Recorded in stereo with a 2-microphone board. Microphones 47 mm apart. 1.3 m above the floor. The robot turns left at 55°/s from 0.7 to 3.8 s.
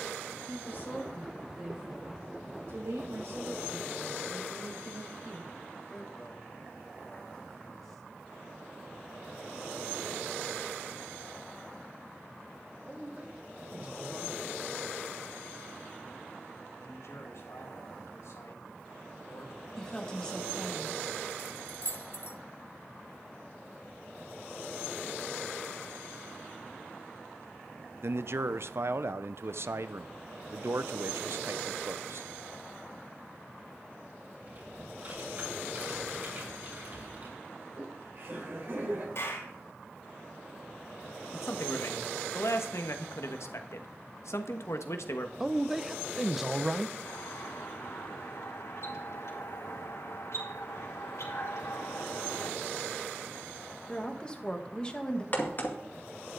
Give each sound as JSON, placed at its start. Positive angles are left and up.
{"t": 0.5, "sound": "a woman speaking", "azimuth_deg": 45, "distance_m": 5.0}
{"t": 5.9, "sound": "a man speaking", "side_deg": 5, "distance_m": 3.5}
{"t": 12.8, "sound": "a man speaking", "side_deg": -35, "distance_m": 4.0}
{"t": 16.8, "sound": "a man speaking", "side_deg": 85, "distance_m": 4.0}
{"t": 19.8, "sound": "a woman speaking", "side_deg": 15, "distance_m": 1.5}
{"t": 21.4, "sound": "keys jangling", "side_deg": 50, "distance_m": 1.0}
{"t": 28.0, "sound": "a man speaking", "side_deg": -60, "distance_m": 0.5}
{"t": 34.4, "sound": "typing on a keyboard", "side_deg": -40, "distance_m": 8.0}
{"t": 37.6, "sound": "laughter", "side_deg": -50, "distance_m": 4.5}
{"t": 39.1, "sound": "a clap", "side_deg": 60, "distance_m": 4.0}
{"t": 41.3, "sound": "a man speaking", "side_deg": 75, "distance_m": 1.3}
{"t": 45.4, "sound": "a man speaking", "side_deg": -5, "distance_m": 0.7}
{"t": 47.0, "sound": "a doorbell", "side_deg": 70, "distance_m": 4.0}
{"t": 53.9, "sound": "a woman speaking", "side_deg": 15, "distance_m": 1.6}
{"t": 55.3, "sound": "a crack", "side_deg": 45, "distance_m": 2.0}